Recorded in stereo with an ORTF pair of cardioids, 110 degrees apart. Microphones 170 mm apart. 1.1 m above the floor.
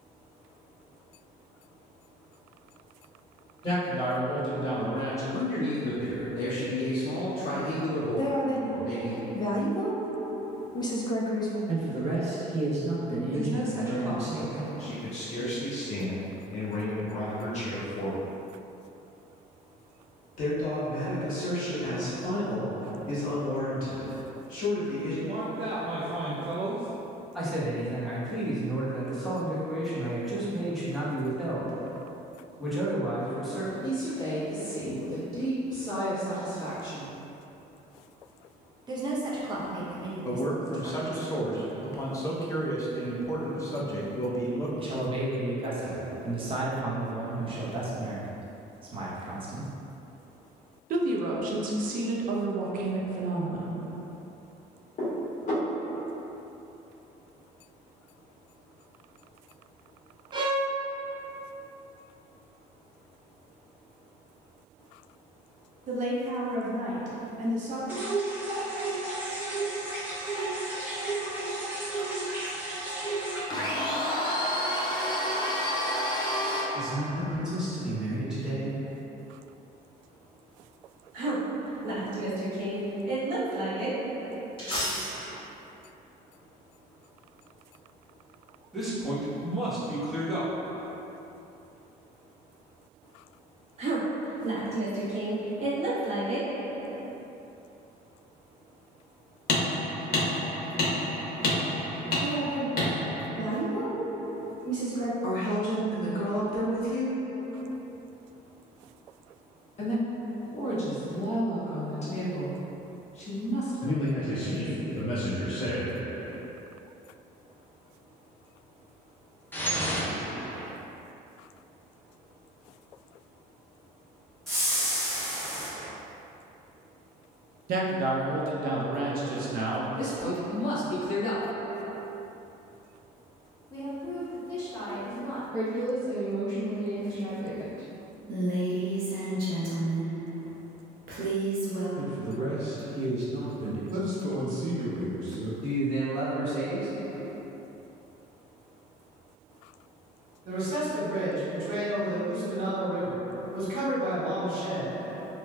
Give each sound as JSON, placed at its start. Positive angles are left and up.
{"t": 3.6, "sound": "a man speaking", "azimuth_deg": 35, "distance_m": 1.8}
{"t": 5.3, "sound": "a man speaking", "azimuth_deg": 65, "distance_m": 0.5}
{"t": 8.2, "sound": "a woman speaking", "azimuth_deg": 25, "distance_m": 0.6}
{"t": 11.7, "sound": "a man speaking", "azimuth_deg": -40, "distance_m": 1.1}
{"t": 13.3, "sound": "a woman speaking", "azimuth_deg": -15, "distance_m": 0.7}
{"t": 14.8, "sound": "a man speaking", "azimuth_deg": 45, "distance_m": 0.6}
{"t": 20.4, "sound": "a man speaking", "azimuth_deg": 55, "distance_m": 1.5}
{"t": 25.2, "sound": "a man speaking", "azimuth_deg": -35, "distance_m": 0.5}
{"t": 27.4, "sound": "a man speaking", "azimuth_deg": 0, "distance_m": 1.1}
{"t": 33.8, "sound": "a woman speaking", "azimuth_deg": 25, "distance_m": 1.5}
{"t": 38.9, "sound": "a woman speaking", "azimuth_deg": -25, "distance_m": 0.8}
{"t": 40.2, "sound": "a man speaking", "azimuth_deg": 20, "distance_m": 0.6}
{"t": 44.8, "sound": "a man speaking", "azimuth_deg": -30, "distance_m": 0.9}
{"t": 50.9, "sound": "a woman speaking", "azimuth_deg": -55, "distance_m": 0.6}
{"t": 55.0, "sound": "dishes clattering", "azimuth_deg": 50, "distance_m": 1.5}
{"t": 60.3, "sound": "a violin", "azimuth_deg": -25, "distance_m": 0.5}
{"t": 65.9, "sound": "a woman speaking", "azimuth_deg": -50, "distance_m": 0.7}
{"t": 67.9, "sound": "dripping", "azimuth_deg": -10, "distance_m": 1.1}
{"t": 73.5, "sound": "a blender", "azimuth_deg": 30, "distance_m": 0.6}
{"t": 76.7, "sound": "a man speaking", "azimuth_deg": -5, "distance_m": 1.8}
{"t": 81.1, "sound": "a woman speaking", "azimuth_deg": -60, "distance_m": 1.4}
{"t": 84.6, "sound": "a dropped coin", "azimuth_deg": 30, "distance_m": 1.6}
{"t": 88.7, "sound": "a man speaking", "azimuth_deg": 0, "distance_m": 1.1}
{"t": 93.8, "sound": "a woman speaking", "azimuth_deg": -40, "distance_m": 1.3}
{"t": 99.5, "sound": "hammering", "azimuth_deg": 65, "distance_m": 1.2}
{"t": 102.2, "sound": "a woman speaking", "azimuth_deg": -55, "distance_m": 1.3}
{"t": 105.2, "sound": "a woman speaking", "azimuth_deg": 65, "distance_m": 1.2}
{"t": 109.8, "sound": "a woman speaking", "azimuth_deg": 45, "distance_m": 1.0}
{"t": 113.8, "sound": "a man speaking", "azimuth_deg": 35, "distance_m": 0.6}
{"t": 119.5, "sound": "dripping", "azimuth_deg": 10, "distance_m": 0.5}
{"t": 124.5, "sound": "a whoosh", "azimuth_deg": 0, "distance_m": 1.5}
{"t": 127.7, "sound": "a man speaking", "azimuth_deg": -60, "distance_m": 0.8}
{"t": 129.9, "sound": "a man speaking", "azimuth_deg": 50, "distance_m": 1.6}
{"t": 133.7, "sound": "a woman speaking", "azimuth_deg": 20, "distance_m": 1.8}
{"t": 135.5, "sound": "a woman speaking", "azimuth_deg": -20, "distance_m": 0.7}
{"t": 138.3, "sound": "a woman speaking", "azimuth_deg": -65, "distance_m": 1.0}
{"t": 142.0, "sound": "a man speaking", "azimuth_deg": -45, "distance_m": 0.7}
{"t": 143.9, "sound": "a man speaking", "azimuth_deg": -55, "distance_m": 1.1}
{"t": 145.6, "sound": "a man speaking", "azimuth_deg": -10, "distance_m": 1.0}
{"t": 150.4, "sound": "a man speaking", "azimuth_deg": -60, "distance_m": 1.8}